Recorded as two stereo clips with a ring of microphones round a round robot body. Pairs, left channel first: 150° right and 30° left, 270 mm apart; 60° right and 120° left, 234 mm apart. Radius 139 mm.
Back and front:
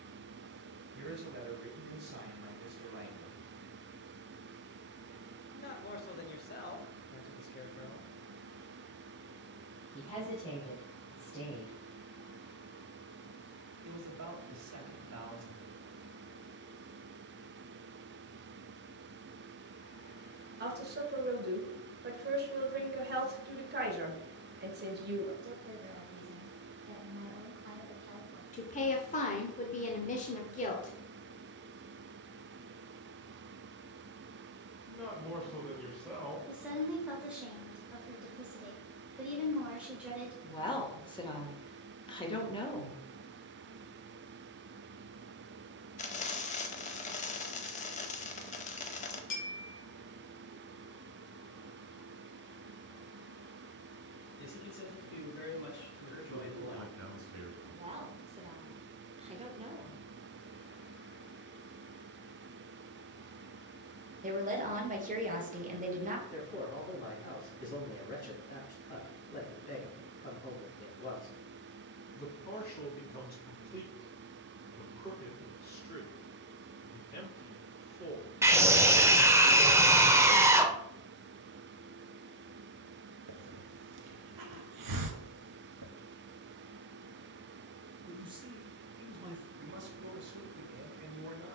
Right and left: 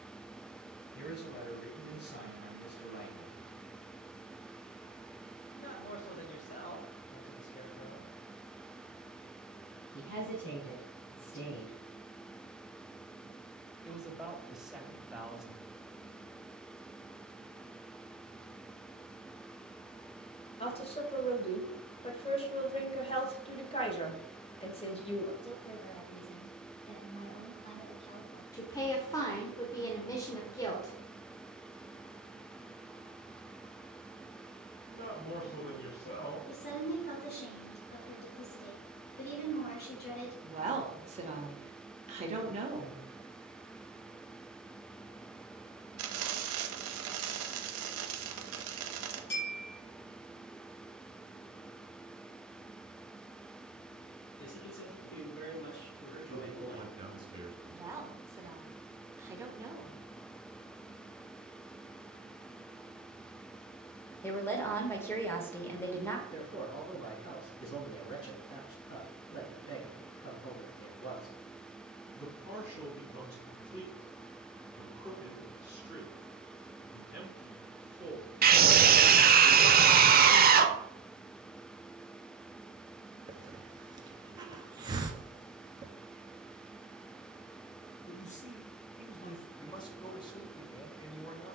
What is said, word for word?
Here is a letter written and signed by Mister Langley. Not more so than yourself, answered the Scarecrow. He hesitated, stayed. It was about the second thousand. After supper will do, but first we'll drink a health to the Kaiser. And since you... Still further I'll reason that in my own climate of California... To pay a fine would be an admission of guilt. Not more so than yourself. He suddenly felt ashamed of her duplicity, but even more she dreaded... Well, said I, I don't know. This means that you very much enjoy the light. Went downstairs. Well, said I, I don't know. They were led on by curiosity, and they did not... Therefore, although my house is only a wretched thatched hut, let me beg you, come over it was. The partial becomes complete, the crooked straight, the empty full. But you see, he was my... You must go to sleep again, and you are not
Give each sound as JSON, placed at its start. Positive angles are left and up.
{"t": 0.9, "sound": "a man speaking", "azimuth_deg": -20, "distance_m": 2.5}
{"t": 5.5, "sound": "a man speaking", "azimuth_deg": -110, "distance_m": 1.1}
{"t": 9.9, "sound": "a woman speaking", "azimuth_deg": -85, "distance_m": 2.5}
{"t": 13.8, "sound": "a man speaking", "azimuth_deg": 30, "distance_m": 1.8}
{"t": 20.6, "sound": "a woman speaking", "azimuth_deg": -5, "distance_m": 1.7}
{"t": 25.4, "sound": "a woman speaking", "azimuth_deg": -10, "distance_m": 1.4}
{"t": 28.5, "sound": "a woman speaking", "azimuth_deg": -120, "distance_m": 1.0}
{"t": 34.9, "sound": "a man speaking", "azimuth_deg": -65, "distance_m": 1.9}
{"t": 36.5, "sound": "a woman speaking", "azimuth_deg": -55, "distance_m": 1.4}
{"t": 40.4, "sound": "a woman speaking", "azimuth_deg": 150, "distance_m": 1.3}
{"t": 46.0, "sound": "frying", "azimuth_deg": 145, "distance_m": 0.8}
{"t": 49.3, "sound": "a bell", "azimuth_deg": -115, "distance_m": 3.0}
{"t": 54.4, "sound": "a man speaking", "azimuth_deg": -100, "distance_m": 3.5}
{"t": 56.3, "sound": "a man speaking", "azimuth_deg": 55, "distance_m": 2.0}
{"t": 57.7, "sound": "a woman speaking", "azimuth_deg": 55, "distance_m": 1.2}
{"t": 64.2, "sound": "a woman speaking", "azimuth_deg": 10, "distance_m": 1.4}
{"t": 66.3, "sound": "a man speaking", "azimuth_deg": -90, "distance_m": 3.5}
{"t": 72.2, "sound": "a man speaking", "azimuth_deg": -95, "distance_m": 3.5}
{"t": 78.4, "sound": "a scream", "azimuth_deg": 105, "distance_m": 1.0}
{"t": 83.3, "sound": "a hiss", "azimuth_deg": 45, "distance_m": 1.0}
{"t": 88.1, "sound": "a man speaking", "azimuth_deg": -30, "distance_m": 1.6}
{"t": 89.6, "sound": "a man speaking", "azimuth_deg": 5, "distance_m": 1.1}